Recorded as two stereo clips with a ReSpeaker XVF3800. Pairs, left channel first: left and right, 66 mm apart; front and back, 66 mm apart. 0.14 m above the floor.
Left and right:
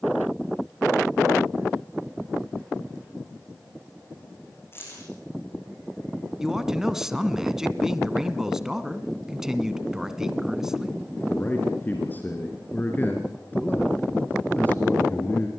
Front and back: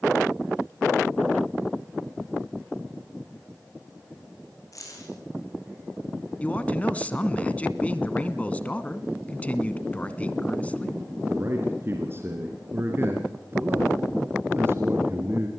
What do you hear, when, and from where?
4.7 s keys jangling: 35° left, 7 m
6.4 s a man speaking: 20° right, 1.1 m
11.3 s a man speaking: 140° left, 2.5 m